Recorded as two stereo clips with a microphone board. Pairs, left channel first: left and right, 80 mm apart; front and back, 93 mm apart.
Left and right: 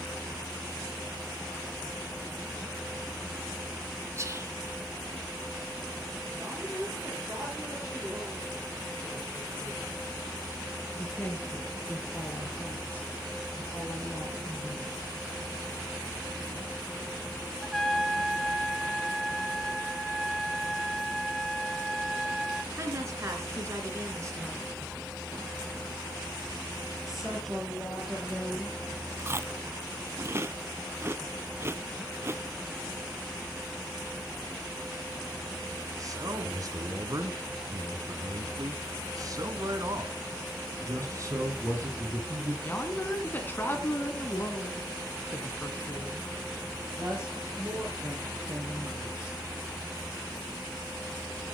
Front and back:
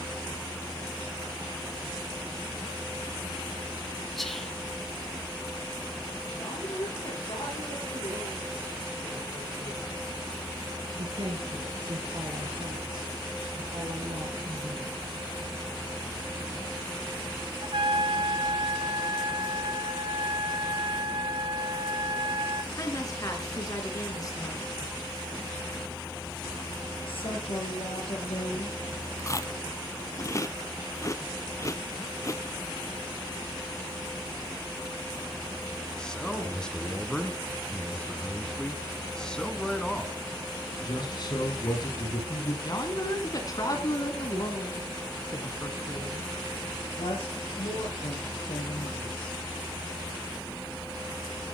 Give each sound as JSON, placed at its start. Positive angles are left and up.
{"t": 4.2, "sound": "whispering", "azimuth_deg": -85, "distance_m": 1.7}
{"t": 6.3, "sound": "a woman speaking", "azimuth_deg": -20, "distance_m": 7.5}
{"t": 11.0, "sound": "a woman speaking", "azimuth_deg": 155, "distance_m": 3.0}
{"t": 17.6, "sound": "a trumpet", "azimuth_deg": 180, "distance_m": 0.9}
{"t": 22.7, "sound": "a woman speaking", "azimuth_deg": -45, "distance_m": 3.0}
{"t": 27.1, "sound": "a woman speaking", "azimuth_deg": -5, "distance_m": 5.0}
{"t": 29.2, "sound": "chewing", "azimuth_deg": -45, "distance_m": 0.6}
{"t": 36.0, "sound": "a man speaking", "azimuth_deg": -80, "distance_m": 1.6}
{"t": 40.8, "sound": "a man speaking", "azimuth_deg": -40, "distance_m": 6.5}
{"t": 42.6, "sound": "a woman speaking", "azimuth_deg": 30, "distance_m": 1.7}
{"t": 47.0, "sound": "a woman speaking", "azimuth_deg": -15, "distance_m": 7.5}